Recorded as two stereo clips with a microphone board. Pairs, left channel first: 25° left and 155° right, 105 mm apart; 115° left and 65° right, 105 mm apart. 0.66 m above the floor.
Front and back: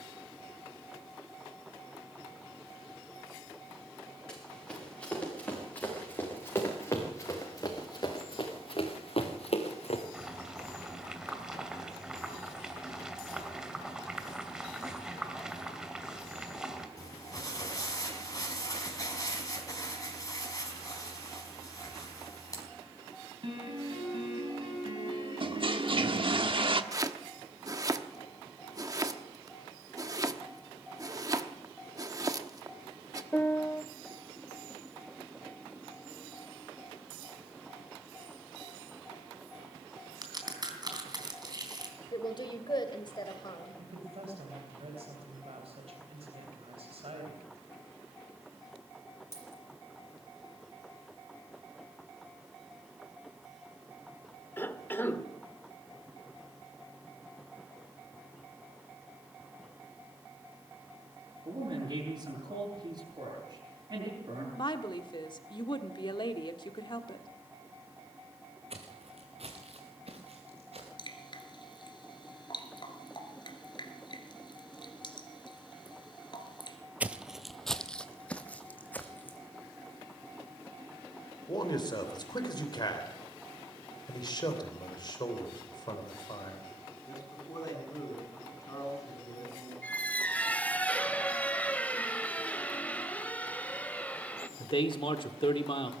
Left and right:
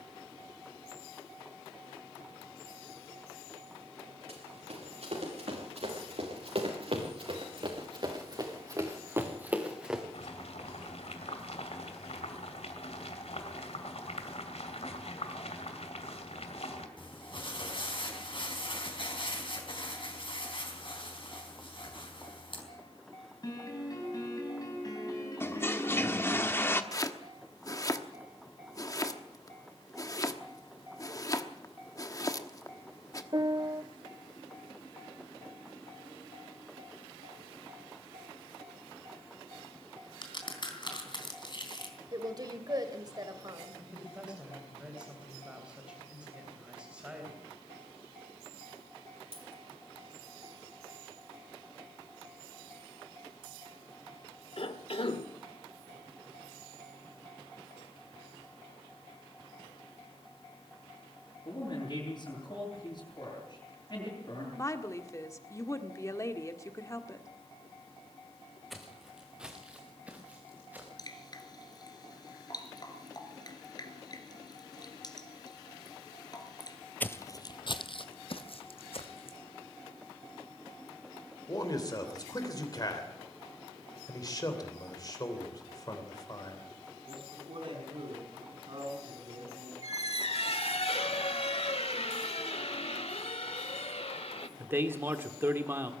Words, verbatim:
It will do you good instead of harm. It does learn something about such an institutionalized society. A woman gave me some cold peas porridge, and it burned. My belief is you wouldn't be a lady if you could help it. Warm yourself as quick as you can. And he shoved him by his shoulders in front of the fire. Just before they moved, Carl A day's march of thirty miles.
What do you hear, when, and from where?
4.3 s running footsteps: 60° right, 7.5 m; by 10.0 s 20° left, 3.5 m
10.1 s boiling: 120° left, 2.5 m
17.0 s crumpling: 75° left, 4.5 m
23.4 s a piano: 165° left, 4.5 m
25.4 s a toilet flushing: 175° left, 1.2 m
26.9 s chopping: 155° left, 1.2 m
33.3 s a piano: 40° right, 0.7 m
40.2 s a crack: 155° left, 3 m
42.1 s a woman speaking: 20° right, 2.5 m
43.8 s a woman speaking: 150° right, 3.5 m
49.3 s a dropped coin: 45° right, 5.5 m
54.6 s a cough: 90° left, 1.5 m
61.5 s a man speaking: 160° left, 8.5 m
64.5 s a woman speaking: 55° left, 1.5 m
68.7 s footsteps: 160° right, 2.5 m; by 70.9 s 140° right, 5 m
71.0 s dripping: 65° left, 2.5 m
77.0 s footsteps: 155° left, 0.7 m; by 79.4 s 95° left, 2.5 m
81.5 s a man speaking: 65° left, 3 m
87.1 s a man speaking: 35° right, 6.5 m
89.8 s a squeak: 100° left, 1.0 m
94.6 s a man speaking: straight ahead, 1.7 m